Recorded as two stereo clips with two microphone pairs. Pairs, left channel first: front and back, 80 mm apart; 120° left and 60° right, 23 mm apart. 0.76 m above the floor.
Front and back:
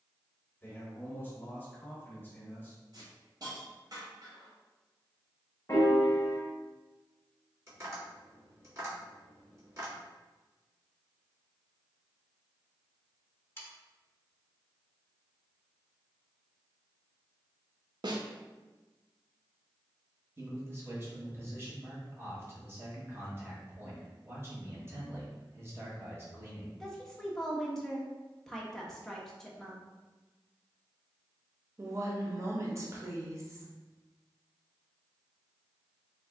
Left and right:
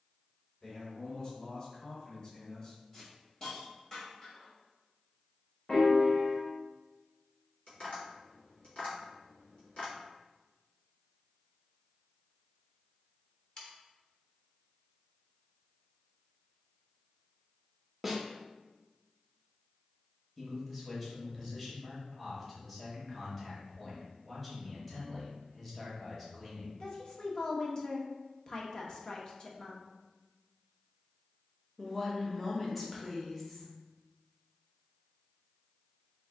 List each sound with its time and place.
0.6 s a man speaking: 70° left, 1.2 m
2.9 s a hiss: 175° left, 1.6 m
5.7 s a piano: 45° left, 0.7 m
7.7 s tapping: 135° left, 1.6 m
13.6 s sawing: 65° left, 0.8 m
18.0 s a snare drum: 150° right, 0.5 m
20.4 s a man speaking: 160° right, 1.2 m
26.8 s a woman speaking: 90° left, 0.8 m
31.8 s a woman speaking: 160° right, 0.8 m